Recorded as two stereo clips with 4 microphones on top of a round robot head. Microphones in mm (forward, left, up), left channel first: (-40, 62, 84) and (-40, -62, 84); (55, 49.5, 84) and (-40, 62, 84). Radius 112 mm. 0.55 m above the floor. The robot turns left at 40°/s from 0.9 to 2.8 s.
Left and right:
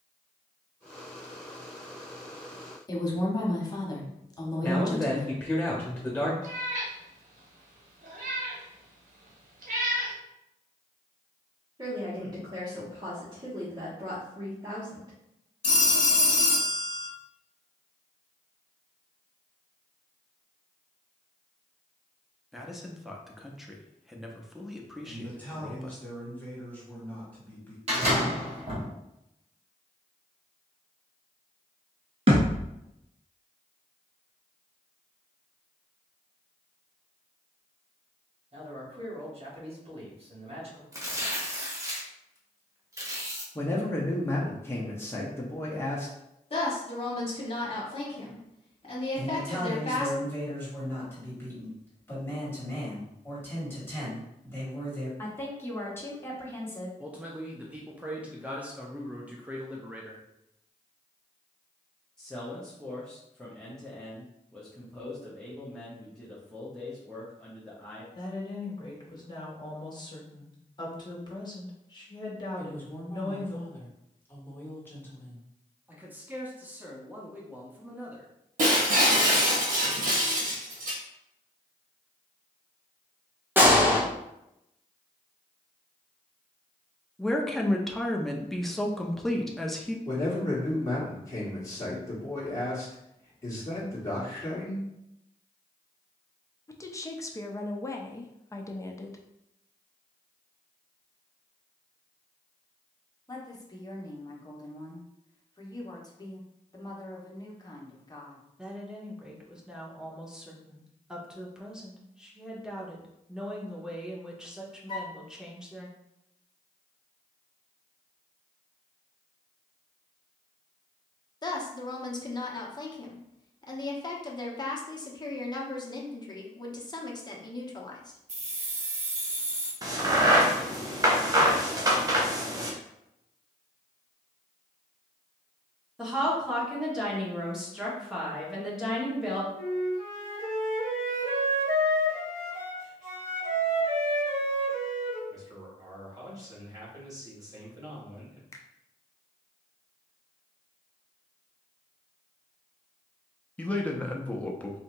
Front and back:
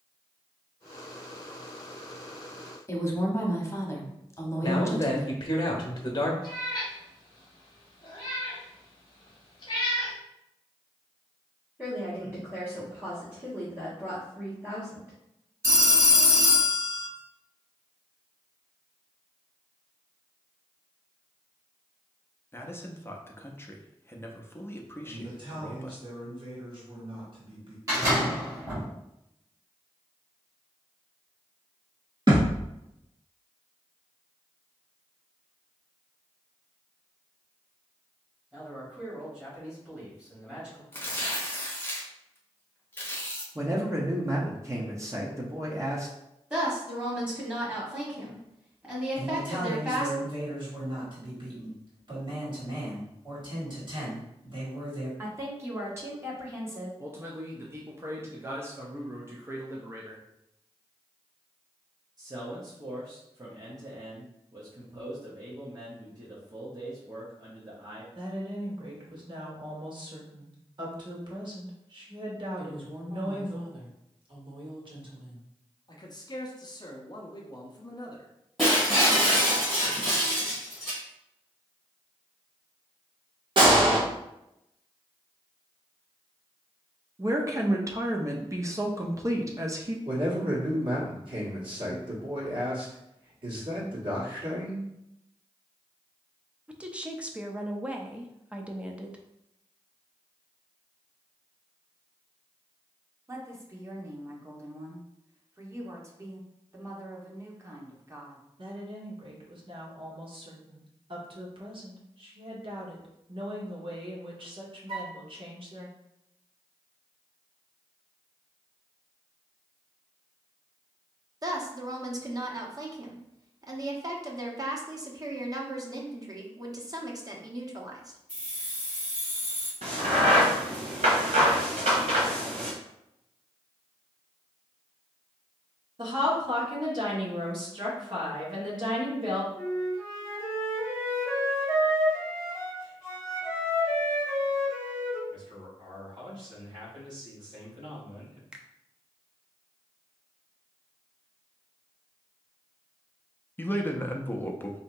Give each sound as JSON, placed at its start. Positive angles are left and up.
{"t": 2.9, "sound": "a woman speaking", "azimuth_deg": 45, "distance_m": 1.1}
{"t": 4.6, "sound": "a man speaking", "azimuth_deg": 25, "distance_m": 1.1}
{"t": 6.4, "sound": "a cat meowing", "azimuth_deg": -65, "distance_m": 0.7}
{"t": 11.8, "sound": "a woman speaking", "azimuth_deg": -130, "distance_m": 1.7}
{"t": 15.6, "sound": "a phone ringing", "azimuth_deg": 120, "distance_m": 1.3}
{"t": 22.5, "sound": "a man speaking", "azimuth_deg": -5, "distance_m": 0.7}
{"t": 25.0, "sound": "a man speaking", "azimuth_deg": 165, "distance_m": 2.0}
{"t": 27.9, "sound": "a door slam", "azimuth_deg": -125, "distance_m": 1.8}
{"t": 32.3, "sound": "a thud", "azimuth_deg": -125, "distance_m": 0.8}
{"t": 38.5, "sound": "a man speaking", "azimuth_deg": -105, "distance_m": 2.0}
{"t": 40.9, "sound": "tearing paper", "azimuth_deg": -50, "distance_m": 1.1}
{"t": 43.5, "sound": "a man speaking", "azimuth_deg": 145, "distance_m": 1.0}
{"t": 46.5, "sound": "a woman speaking", "azimuth_deg": 105, "distance_m": 1.4}
{"t": 49.1, "sound": "a man speaking", "azimuth_deg": 160, "distance_m": 2.0}
{"t": 55.2, "sound": "a woman speaking", "azimuth_deg": 145, "distance_m": 1.4}
{"t": 57.0, "sound": "a man speaking", "azimuth_deg": -160, "distance_m": 0.7}
{"t": 62.2, "sound": "a man speaking", "azimuth_deg": 175, "distance_m": 1.1}
{"t": 68.2, "sound": "a woman speaking", "azimuth_deg": 140, "distance_m": 1.7}
{"t": 72.6, "sound": "a woman speaking", "azimuth_deg": 160, "distance_m": 1.6}
{"t": 75.9, "sound": "a man speaking", "azimuth_deg": -20, "distance_m": 1.1}
{"t": 78.6, "sound": "breaking glass", "azimuth_deg": -95, "distance_m": 1.7}
{"t": 83.6, "sound": "a gunshot", "azimuth_deg": -160, "distance_m": 1.3}
{"t": 87.2, "sound": "a woman speaking", "azimuth_deg": 175, "distance_m": 0.7}
{"t": 90.0, "sound": "a man speaking", "azimuth_deg": 155, "distance_m": 1.5}
{"t": 96.7, "sound": "a woman speaking", "azimuth_deg": 110, "distance_m": 0.7}
{"t": 103.3, "sound": "a woman speaking", "azimuth_deg": 130, "distance_m": 1.2}
{"t": 108.6, "sound": "a woman speaking", "azimuth_deg": -175, "distance_m": 1.2}
{"t": 114.9, "sound": "a flute", "azimuth_deg": 140, "distance_m": 0.6}
{"t": 121.4, "sound": "a woman speaking", "azimuth_deg": 135, "distance_m": 1.0}
{"t": 128.3, "sound": "keys jangling", "azimuth_deg": -110, "distance_m": 1.7}
{"t": 129.8, "sound": "a crack", "azimuth_deg": -150, "distance_m": 0.6}
{"t": 136.0, "sound": "a woman speaking", "azimuth_deg": -175, "distance_m": 1.5}
{"t": 139.6, "sound": "a flute", "azimuth_deg": -105, "distance_m": 2.0}
{"t": 145.3, "sound": "a man speaking", "azimuth_deg": -150, "distance_m": 2.0}
{"t": 148.5, "sound": "a finger snap", "azimuth_deg": 105, "distance_m": 0.7}
{"t": 153.6, "sound": "a man speaking", "azimuth_deg": 30, "distance_m": 0.6}